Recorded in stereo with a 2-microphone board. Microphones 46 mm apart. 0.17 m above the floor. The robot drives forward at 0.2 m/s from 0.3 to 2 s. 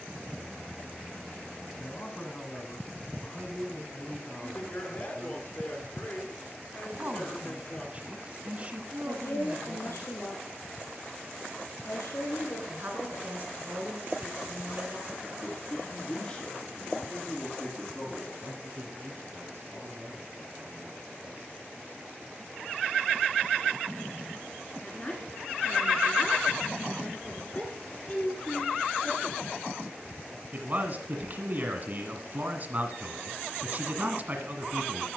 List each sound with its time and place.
1.8 s a man speaking: 35° left (ahead or behind), 1.5 m
4.4 s a man speaking: 50° left (ahead or behind), 2 m
6.8 s a woman speaking: 30° right (ahead or behind), 1.3 m
9.1 s a woman speaking: 70° left (ahead or behind), 5.5 m
12.7 s a woman speaking: 40° right (ahead or behind), 2.0 m
15.4 s a man speaking: 35° left (ahead or behind), 4 m
18.4 s a man speaking: 65° right (ahead or behind), 4 m
24.8 s a woman speaking: 30° left (ahead or behind), 2.0 m
30.5 s a man speaking: 40° right (ahead or behind), 1.5 m